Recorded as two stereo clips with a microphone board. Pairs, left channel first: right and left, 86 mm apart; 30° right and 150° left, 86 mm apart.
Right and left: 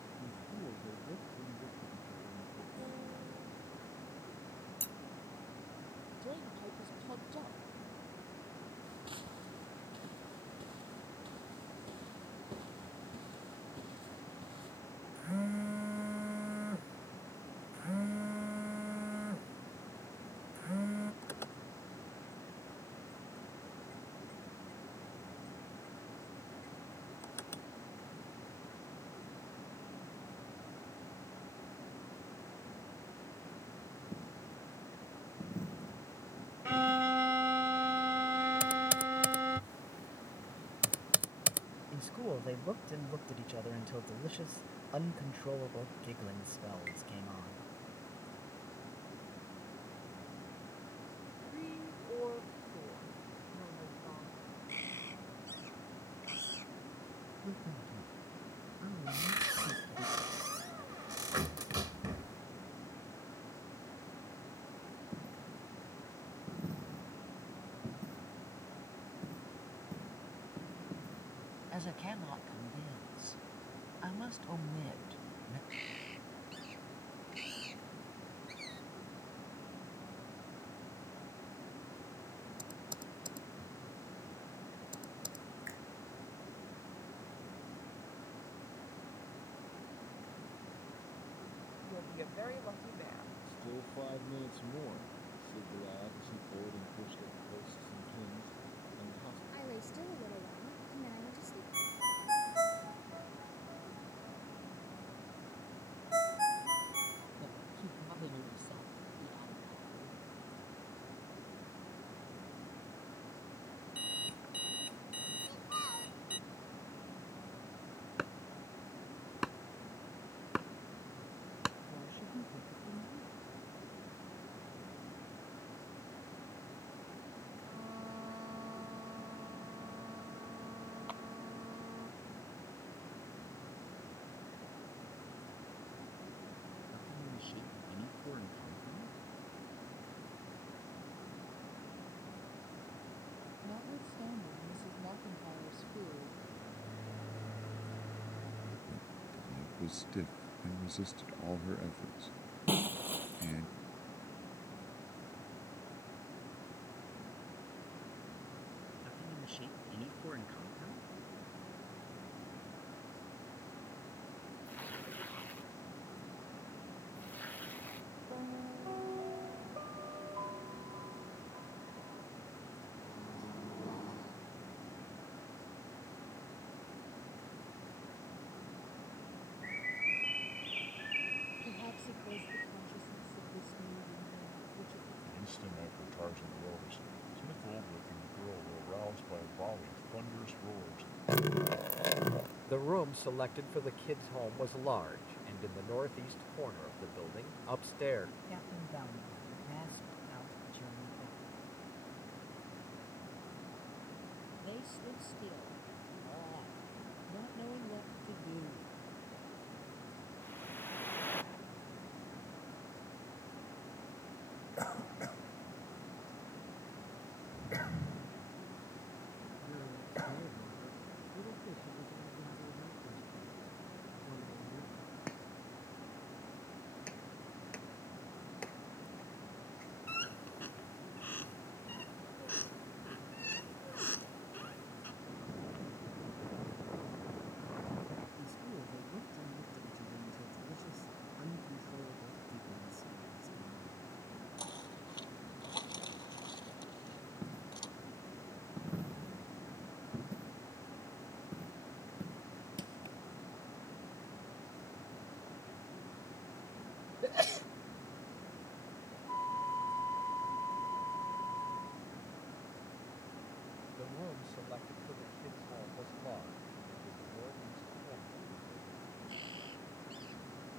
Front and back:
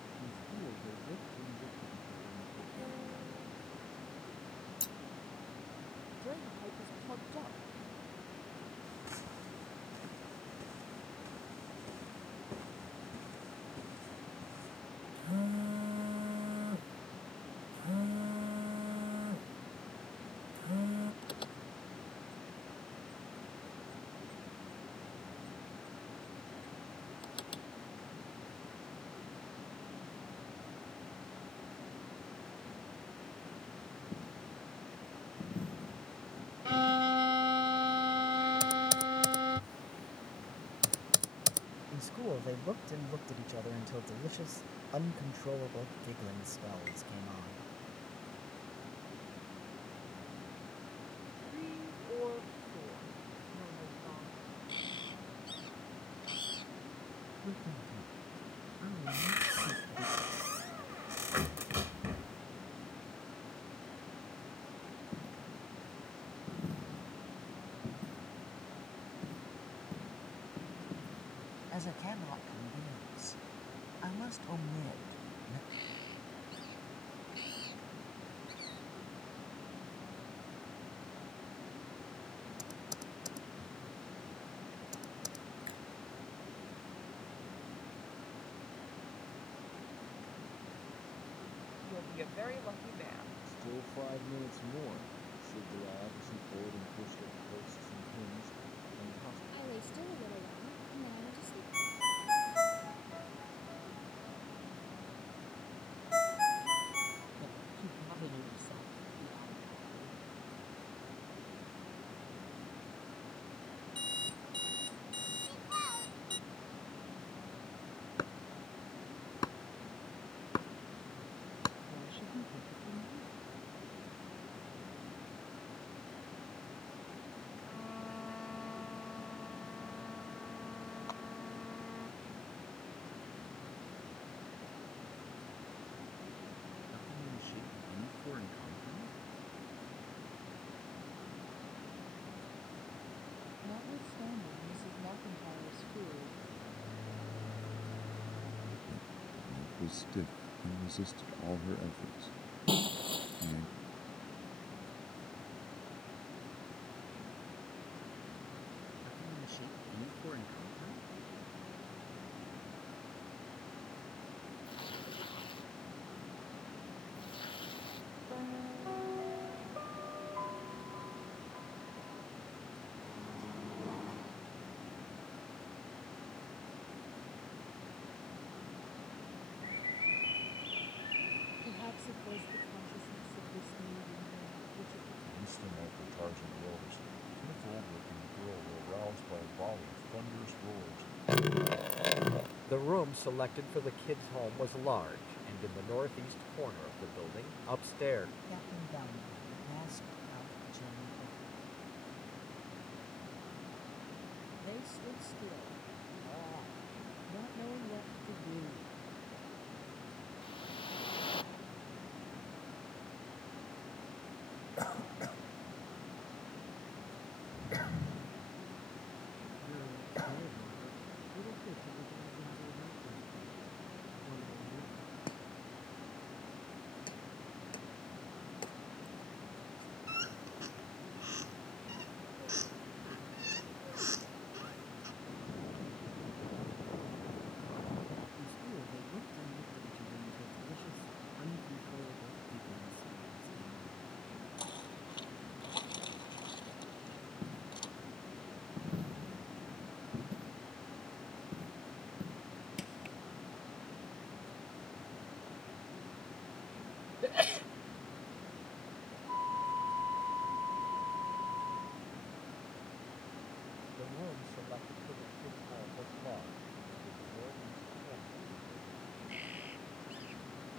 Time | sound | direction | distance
0.2 | a man speaking | 25° right | ?
2.7 | a guitar | 80° left | ?
4.8 | scissors | 25° right | ?
6.2 | a woman speaking | 85° left | ?
8.8 | footsteps | 95° left | ?
15.2 | a phone buzzing | 155° left | ?
21.2 | an alarm | 30° right | ?
34.1 | a dropped coin | 30° right | ?
36.6 | a violin | 145° left | ?
38.6 | typing on a keyboard | 155° left | ?
41.9 | a man speaking | 155° left | ?
46.9 | tapping | 20° left | ?
51.4 | a woman speaking | 150° right | ?
54.7 | a bird | 35° right | ?
57.4 | a man speaking | 110° left | ?
59.1 | a cupboard door | 105° left | ?
65.1 | a dropped coin | 35° left | ?
71.7 | a woman speaking | 15° left | ?
75.7 | a bird | 5° right | ?
82.6 | typing on a keyboard | 110° left | ?
85.7 | a finger snap | 145° left | ?
91.9 | a woman speaking | 95° right | ?
93.5 | a man speaking | 80° right | ?
99.5 | a woman speaking | 40° right | ?
101.7 | a ringtone | 70° left | ?
107.4 | a woman speaking | 120° left | ?
114.0 | an alarm clock | 165° left | ?
115.4 | a child speaking | 125° right | ?
118.2 | chopping | 5° left | ?
121.9 | a woman speaking | 30° right | ?
127.7 | a violin | 55° left | ?
131.1 | a clap | 20° left | ?
136.9 | a man speaking | 90° right | ?
143.6 | a woman speaking | 120° left | ?
146.4 | a microwave | 20° right | ?
148.9 | a man speaking | 5° left | ?
152.7 | breaking glass | 155° left | ?
159.0 | a man speaking | 10° left | ?
164.7 | tearing paper | 20° right | ?
168.3 | a piano | 100° left | ?
173.0 | a microwave | 120° right | ?
179.6 | a bird | 10° right | ?
181.7 | a woman speaking | 95° right | ?
185.2 | a man speaking | 165° right | ?
191.3 | dripping | 100° right | ?
192.7 | a man speaking | 55° right | ?
198.5 | a man speaking | 25° right | ?
204.6 | a man speaking | 75° right | ?
210.4 | a whoosh | 25° right | ?
214.8 | a cough | 50° right | ?
219.6 | a man speaking | 60° right | ?
225.3 | chopping | 15° right | ?
230.1 | a squeak | 155° right | ?
235.2 | snoring | 15° right | ?
238.4 | a man speaking | 40° left | ?
244.6 | knocking | 55° right | ?
247.4 | a dropped coin | 160° left | ?
252.8 | crushing | 65° left | ?
257.2 | a sneeze | 85° left | ?
259.3 | a flute | 150° right | ?
264.0 | a man speaking | 175° left | ?
269.3 | a bird | 80° left | ?